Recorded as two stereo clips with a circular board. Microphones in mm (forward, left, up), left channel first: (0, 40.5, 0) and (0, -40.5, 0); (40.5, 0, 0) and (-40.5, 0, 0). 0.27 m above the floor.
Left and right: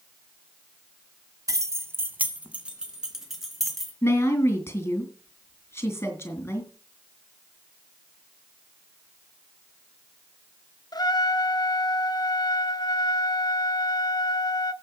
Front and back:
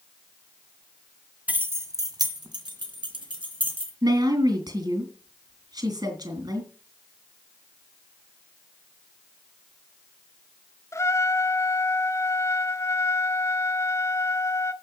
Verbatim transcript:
"May I read to you?" she said gently.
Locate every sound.
1.5 s keys jangling: 115° right, 1.4 m; by 3.9 s straight behind, 4 m
4.0 s a woman speaking: 150° left, 4 m
10.9 s a trumpet: 55° left, 0.6 m